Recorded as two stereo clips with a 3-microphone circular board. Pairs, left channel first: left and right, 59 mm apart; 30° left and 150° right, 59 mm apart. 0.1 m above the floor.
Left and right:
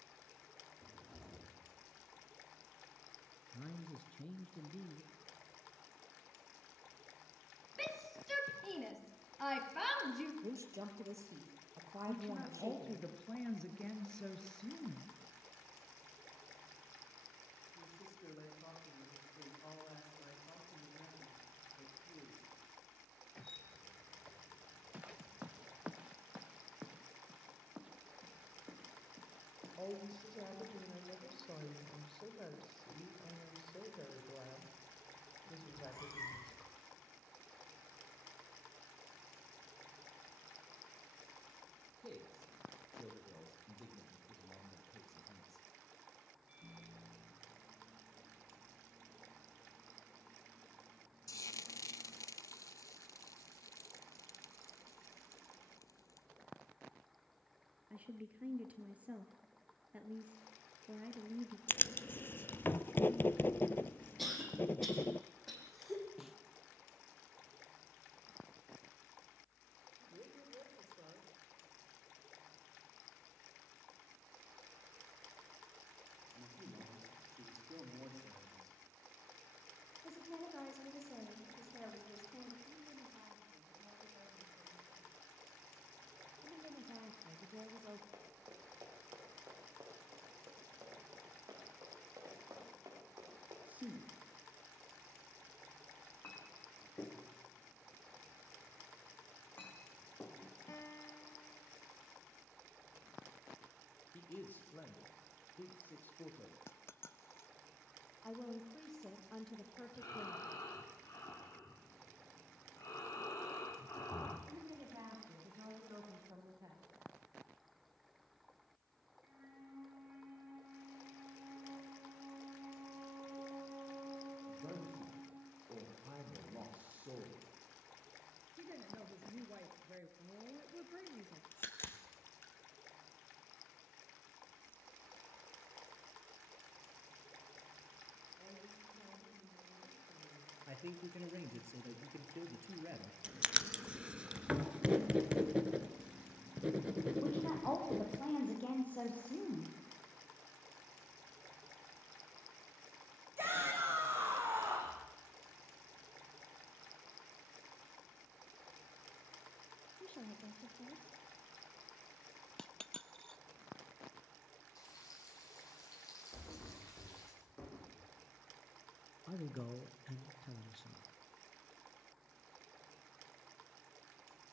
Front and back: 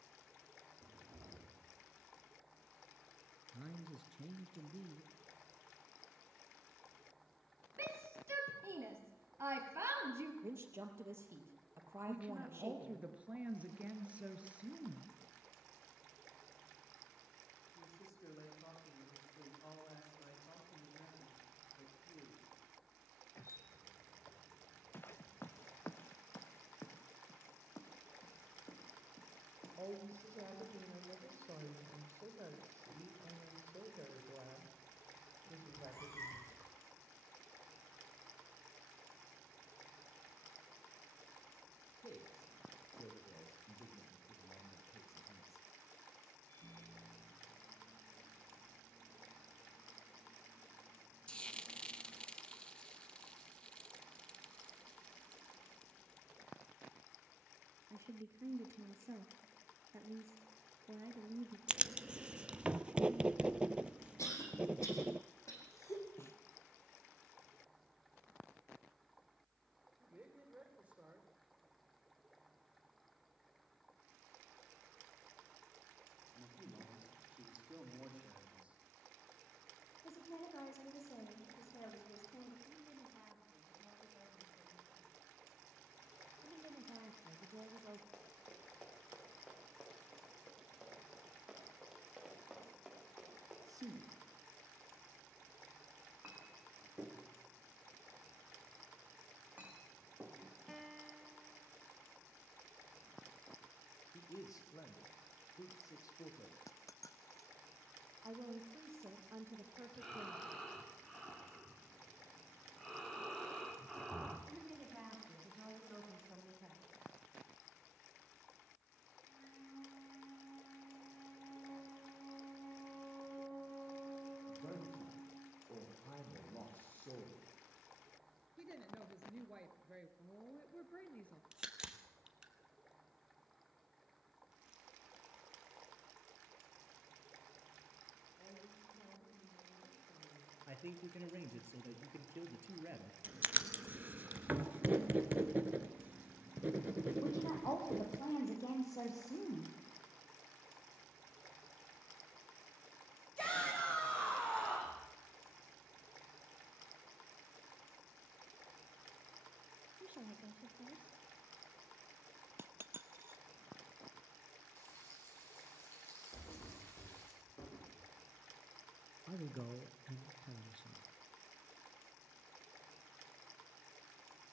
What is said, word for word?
Times has changed indeed. Mister Penis, I found you. Bruce jumped to his feet, a cry born of shaking. Alter the plans again so soon. Your sister lay talking in the street all last night, talking around. But please. Oh, Missus Aberdeen, I never saw you. I'm so very sweet, and I'm so very glad. Missus Aberdeen. Pigs, Silver yells, indignant with a line of pigs and ants. I should be kinder to myself. At least, were I to leave you. You made your breakfast, Art. In a few moments, she was still more serious. As the Canagarizer was saying, his hair was bristling. In a minute after, the door was opened for his guest. In a minute after, the door was opened. See. He is splendid. Big six-footer. I will increase it unto the perfect length. In a minute after, the door was opened from without. Grandpa, or I'm a lost soul. He didn't know his new wife very well. It were Grey Weasel. Oh, Missus Aberdeen, I never saw you. I think we can arrange it so that you can kill the two rabbits. We can't alter the plans again so soon. Who shall I go to first? I will go and tell him so.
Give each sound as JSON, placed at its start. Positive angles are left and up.
{"t": 0.8, "sound": "a cupboard door", "azimuth_deg": 180, "distance_m": 4.0}
{"t": 3.5, "sound": "a man speaking", "azimuth_deg": 135, "distance_m": 1.4}
{"t": 7.8, "sound": "a shout", "azimuth_deg": 175, "distance_m": 3.0}
{"t": 10.4, "sound": "a woman speaking", "azimuth_deg": -110, "distance_m": 3.5}
{"t": 12.1, "sound": "a woman speaking", "azimuth_deg": 160, "distance_m": 2.0}
{"t": 17.8, "sound": "a man speaking", "azimuth_deg": 60, "distance_m": 6.5}
{"t": 23.4, "sound": "a squeak", "azimuth_deg": 20, "distance_m": 1.0}
{"t": 24.9, "sound": "footsteps", "azimuth_deg": -25, "distance_m": 0.6}
{"t": 29.8, "sound": "a woman speaking", "azimuth_deg": 175, "distance_m": 4.5}
{"t": 35.7, "sound": "a cat meowing", "azimuth_deg": 75, "distance_m": 3.5}
{"t": 42.0, "sound": "a man speaking", "azimuth_deg": 5, "distance_m": 4.5}
{"t": 46.5, "sound": "a microwave", "azimuth_deg": -20, "distance_m": 2.5}
{"t": 51.3, "sound": "frying", "azimuth_deg": 100, "distance_m": 0.5}
{"t": 57.9, "sound": "a woman speaking", "azimuth_deg": -150, "distance_m": 1.7}
{"t": 61.7, "sound": "writing", "azimuth_deg": 140, "distance_m": 0.5}
{"t": 64.2, "sound": "a cough", "azimuth_deg": 0, "distance_m": 6.5}
{"t": 66.2, "sound": "a snare drum", "azimuth_deg": -5, "distance_m": 1.3}
{"t": 70.0, "sound": "a man speaking", "azimuth_deg": -80, "distance_m": 5.5}
{"t": 76.3, "sound": "a man speaking", "azimuth_deg": -80, "distance_m": 5.5}
{"t": 80.0, "sound": "a woman speaking", "azimuth_deg": 0, "distance_m": 5.5}
{"t": 82.7, "sound": "a woman speaking", "azimuth_deg": -65, "distance_m": 7.0}
{"t": 86.4, "sound": "a woman speaking", "azimuth_deg": -125, "distance_m": 3.0}
{"t": 88.1, "sound": "running footsteps", "azimuth_deg": -45, "distance_m": 6.0}
{"t": 93.7, "sound": "a man speaking", "azimuth_deg": -160, "distance_m": 3.0}
{"t": 96.2, "sound": "a clink", "azimuth_deg": 145, "distance_m": 3.5}
{"t": 100.7, "sound": "a guitar", "azimuth_deg": 115, "distance_m": 2.0}
{"t": 104.1, "sound": "a man speaking", "azimuth_deg": 35, "distance_m": 3.5}
{"t": 106.7, "sound": "a dropped coin", "azimuth_deg": 45, "distance_m": 0.8}
{"t": 108.2, "sound": "a woman speaking", "azimuth_deg": 170, "distance_m": 4.0}
{"t": 109.9, "sound": "breathing", "azimuth_deg": 115, "distance_m": 4.5}
{"t": 114.5, "sound": "a woman speaking", "azimuth_deg": -55, "distance_m": 8.5}
{"t": 119.2, "sound": "a flute", "azimuth_deg": -20, "distance_m": 7.5}
{"t": 124.5, "sound": "a man speaking", "azimuth_deg": -30, "distance_m": 5.5}
{"t": 128.6, "sound": "a woman speaking", "azimuth_deg": -80, "distance_m": 2.0}
{"t": 130.2, "sound": "a woman speaking", "azimuth_deg": -15, "distance_m": 1.4}
{"t": 131.5, "sound": "a crack", "azimuth_deg": 135, "distance_m": 1.7}
{"t": 138.4, "sound": "a woman speaking", "azimuth_deg": 15, "distance_m": 7.0}
{"t": 140.7, "sound": "a man speaking", "azimuth_deg": -115, "distance_m": 2.5}
{"t": 143.2, "sound": "writing", "azimuth_deg": -140, "distance_m": 1.2}
{"t": 147.2, "sound": "a woman speaking", "azimuth_deg": 30, "distance_m": 5.0}
{"t": 153.4, "sound": "a shout", "azimuth_deg": -40, "distance_m": 6.5}
{"t": 160.0, "sound": "a woman speaking", "azimuth_deg": 150, "distance_m": 2.0}
{"t": 162.6, "sound": "a dropped coin", "azimuth_deg": 165, "distance_m": 0.8}
{"t": 164.8, "sound": "frying", "azimuth_deg": 80, "distance_m": 9.5}
{"t": 166.3, "sound": "a thud", "azimuth_deg": 20, "distance_m": 10.0}
{"t": 169.3, "sound": "a man speaking", "azimuth_deg": 180, "distance_m": 1.2}